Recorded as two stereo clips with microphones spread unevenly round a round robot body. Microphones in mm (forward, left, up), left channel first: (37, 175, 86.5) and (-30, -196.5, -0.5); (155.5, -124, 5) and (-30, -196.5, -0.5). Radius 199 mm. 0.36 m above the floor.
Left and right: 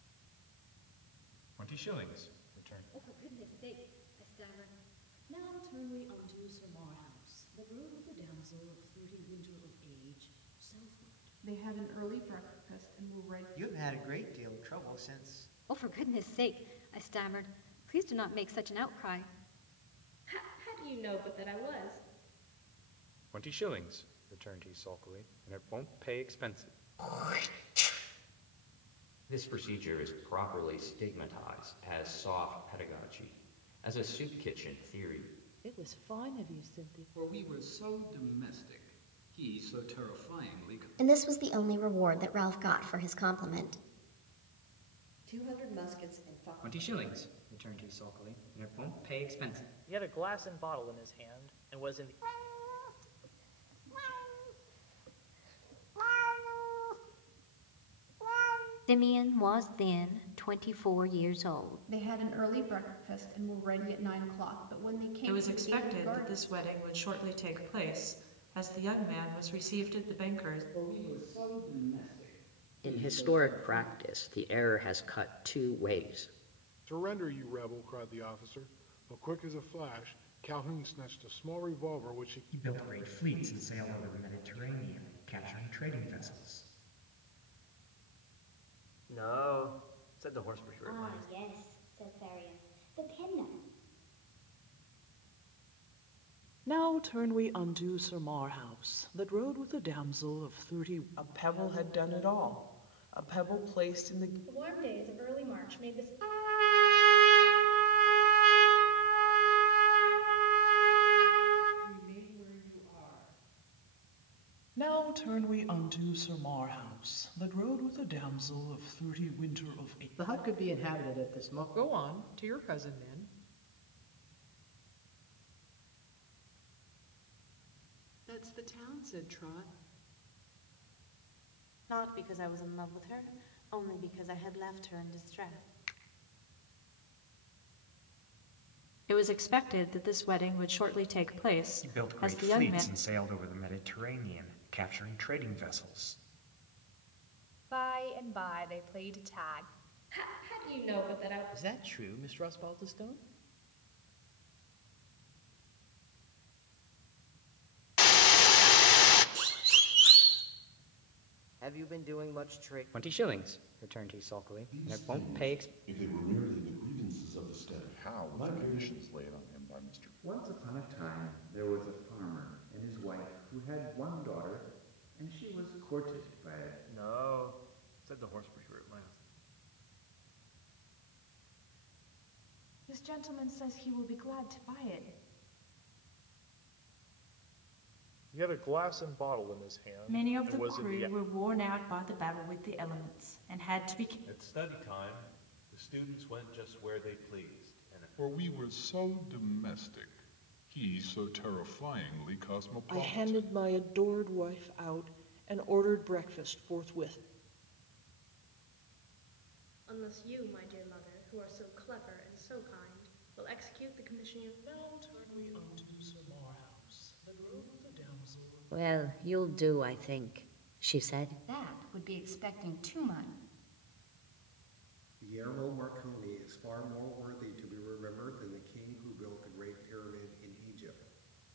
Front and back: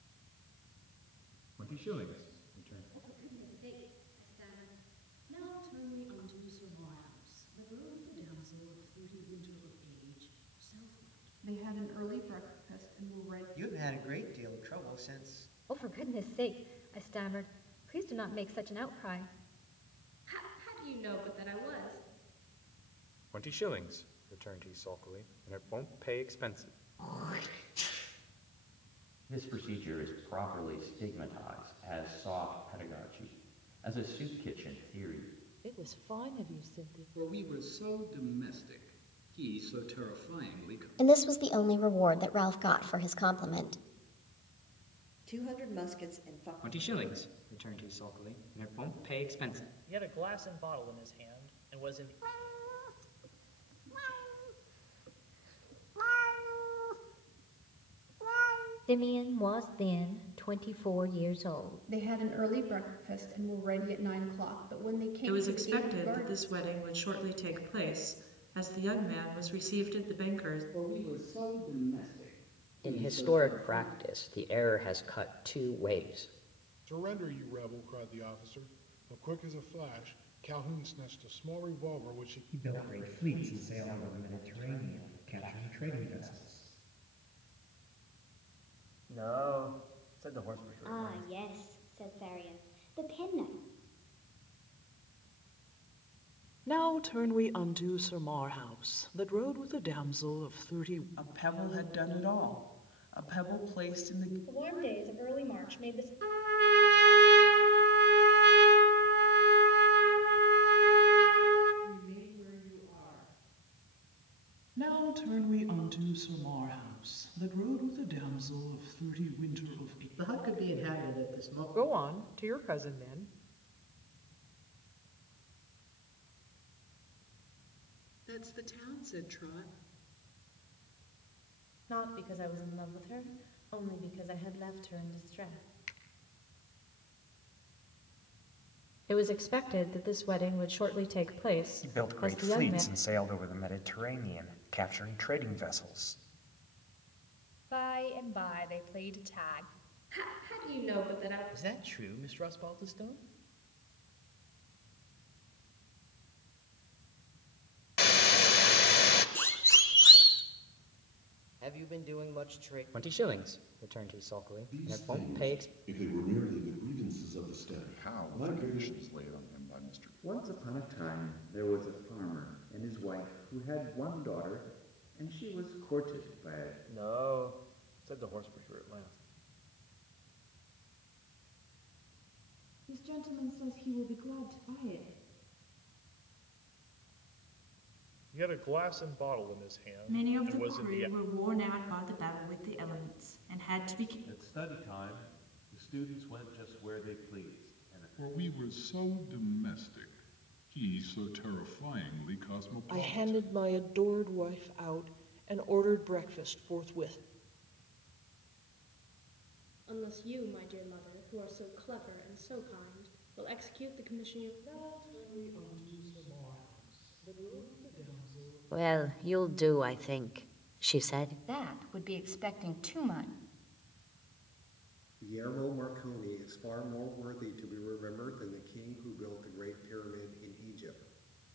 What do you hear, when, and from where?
1.6 s a man speaking: 120° left, 2.5 m; by 2.8 s 85° left, 3 m
2.9 s a woman speaking: 160° left, 6.5 m
5.3 s a woman speaking: straight behind, 7 m
11.4 s a woman speaking: 155° right, 2.5 m
13.6 s a man speaking: 145° right, 3 m
15.7 s a woman speaking: 100° left, 1.0 m
20.3 s a woman speaking: 170° right, 5 m
23.3 s a man speaking: 45° right, 1.1 m
27.0 s throat clearing: 95° left, 2.5 m
29.3 s a man speaking: 120° left, 2.5 m
35.6 s a woman speaking: 130° right, 1.1 m
37.1 s a man speaking: 125° right, 5 m
41.0 s a woman speaking: 45° right, 1.6 m
45.3 s a woman speaking: 70° right, 7.5 m
46.6 s a man speaking: 40° right, 4.5 m
49.9 s a man speaking: straight behind, 1.2 m
52.2 s a cat meowing: 150° right, 1.8 m
58.9 s a woman speaking: 70° left, 0.9 m
61.9 s a woman speaking: 135° right, 2.5 m
65.3 s a woman speaking: 135° right, 5 m
70.7 s a man speaking: 85° right, 9 m
72.8 s a man speaking: 35° left, 0.8 m
76.9 s a man speaking: straight behind, 1.2 m
82.5 s a man speaking: 135° left, 6 m
89.1 s a man speaking: 130° left, 1.9 m
90.8 s a woman speaking: 70° right, 8 m
96.7 s a woman speaking: 55° right, 1.0 m
101.2 s a woman speaking: 35° left, 2 m
104.5 s a woman speaking: 35° right, 8 m
106.2 s a trumpet: 125° right, 4 m
111.8 s a woman speaking: 150° right, 6 m
114.8 s a woman speaking: 155° left, 2.5 m
120.2 s a man speaking: 170° left, 4.5 m
121.8 s a woman speaking: 85° right, 1.5 m
128.3 s a woman speaking: 15° right, 3.5 m
131.9 s a woman speaking: 60° left, 1.8 m
135.9 s a finger snap: 35° left, 0.7 m
139.1 s a woman speaking: 70° left, 0.9 m
141.8 s a man speaking: 50° right, 2 m
147.7 s a woman speaking: 20° right, 1.6 m
150.1 s a woman speaking: 140° right, 8 m
151.5 s a man speaking: 150° right, 1.3 m
158.0 s a hiss: 45° left, 1.1 m
159.3 s a siren: 60° right, 4.5 m; by 160.4 s 45° right, 4.5 m
161.6 s a man speaking: 155° right, 1.3 m
162.9 s a man speaking: 140° right, 0.9 m
164.7 s a man speaking: 120° right, 10 m
167.9 s a man speaking: 5° left, 2.5 m
170.2 s a man speaking: 50° right, 5 m
176.9 s a man speaking: 105° right, 1.3 m
182.9 s a woman speaking: 125° left, 2.5 m
188.3 s a man speaking: 160° right, 1.1 m
190.1 s a woman speaking: straight behind, 3.5 m
194.3 s a man speaking: 95° left, 2 m
198.2 s a man speaking: 55° left, 1.8 m
202.9 s a woman speaking: 135° right, 1.2 m
209.9 s a woman speaking: 100° right, 5 m
214.6 s a woman speaking: 115° left, 6 m
218.7 s a woman speaking: 70° right, 0.9 m
221.5 s a woman speaking: 75° right, 2.5 m
225.2 s a man speaking: 50° right, 5 m